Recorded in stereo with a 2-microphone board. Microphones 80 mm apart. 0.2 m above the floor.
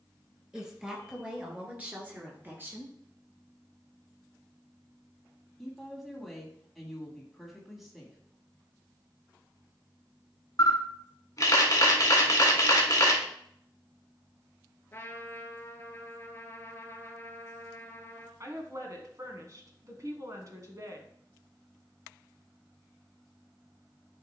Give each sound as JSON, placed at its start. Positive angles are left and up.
{"t": 0.5, "sound": "a woman speaking", "side_deg": -10, "distance_m": 3.0}
{"t": 5.6, "sound": "a woman speaking", "side_deg": 0, "distance_m": 1.7}
{"t": 10.6, "sound": "a camera shutter", "side_deg": 45, "distance_m": 1.5}
{"t": 14.9, "sound": "a trumpet", "side_deg": 30, "distance_m": 1.1}
{"t": 18.4, "sound": "a woman speaking", "side_deg": -45, "distance_m": 1.4}